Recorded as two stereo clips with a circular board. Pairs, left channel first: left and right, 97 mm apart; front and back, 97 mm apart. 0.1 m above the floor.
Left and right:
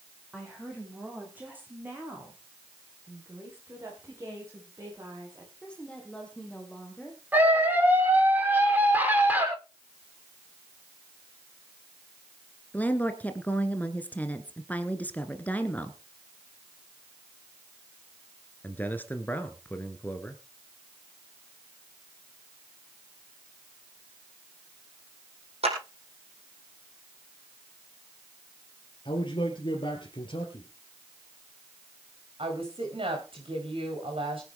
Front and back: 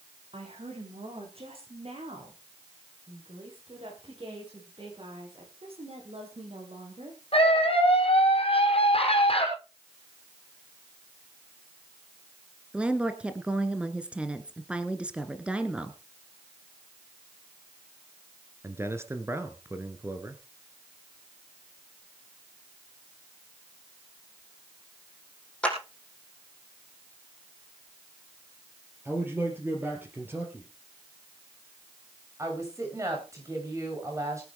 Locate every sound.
0.3 s a woman speaking: 170° right, 6 m; by 5.5 s 145° right, 11.5 m
5.6 s a woman speaking: 170° left, 5 m
7.3 s a scream: 15° right, 5 m
12.7 s a woman speaking: 125° left, 1.4 m
18.6 s a man speaking: 145° left, 1.5 m
25.6 s a clap: 80° right, 4.5 m
29.1 s a man speaking: 115° left, 3 m
32.4 s a woman speaking: 120° right, 8.5 m